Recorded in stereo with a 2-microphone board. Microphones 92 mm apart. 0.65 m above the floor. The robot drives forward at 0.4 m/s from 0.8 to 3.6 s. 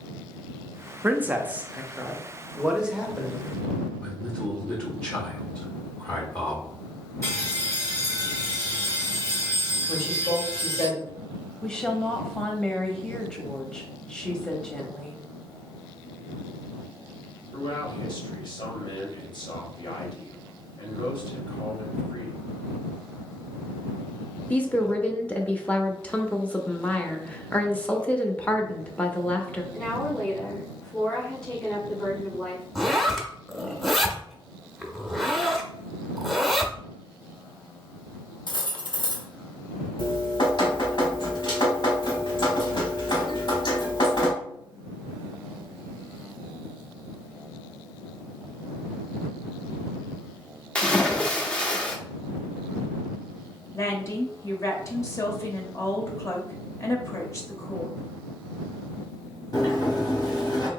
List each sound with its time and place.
1.0 s a man speaking: 20° right (ahead or behind), 0.5 m; by 3.5 s 10° right (ahead or behind), 1.1 m
4.0 s a man speaking: 10° left (ahead or behind), 1.3 m
7.2 s a bell: 35° left (ahead or behind), 2 m
9.9 s a man speaking: 55° left (ahead or behind), 1.5 m
11.6 s a woman speaking: 10° left (ahead or behind), 0.6 m
17.5 s a man speaking: 55° left (ahead or behind), 1.3 m
24.5 s a woman speaking: 15° left (ahead or behind), 0.6 m
29.7 s a woman speaking: 10° left (ahead or behind), 2.0 m
32.8 s a zipper: centre (ahead or behind), 0.7 m
38.5 s cutlery clinking: 55° left (ahead or behind), 0.6 m
40.0 s dripping: 60° left (ahead or behind), 1.4 m
50.8 s a splash: 10° left (ahead or behind), 0.8 m
53.7 s a woman speaking: 35° left (ahead or behind), 0.9 m
59.5 s a sliding door: 45° left (ahead or behind), 0.9 m